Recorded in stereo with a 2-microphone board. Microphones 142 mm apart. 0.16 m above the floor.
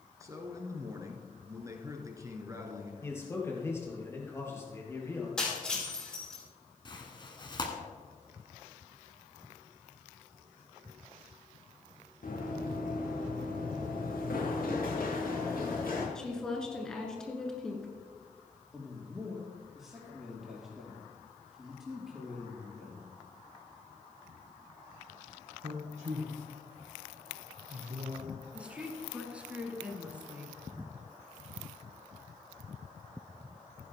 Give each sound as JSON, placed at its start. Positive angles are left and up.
{"t": 0.2, "sound": "a man speaking", "side_deg": -20, "distance_m": 1.9}
{"t": 3.0, "sound": "a man speaking", "side_deg": 20, "distance_m": 3.5}
{"t": 5.4, "sound": "breaking glass", "side_deg": 5, "distance_m": 5.0}
{"t": 6.8, "sound": "tearing paper", "side_deg": 35, "distance_m": 1.5}
{"t": 12.2, "sound": "running footsteps", "side_deg": 75, "distance_m": 3.0}
{"t": 16.1, "sound": "a woman speaking", "side_deg": 5, "distance_m": 2.0}
{"t": 18.7, "sound": "a man speaking", "side_deg": 0, "distance_m": 4.5}
{"t": 25.6, "sound": "a man speaking", "side_deg": -55, "distance_m": 2.5}
{"t": 28.5, "sound": "a woman speaking", "side_deg": -10, "distance_m": 1.5}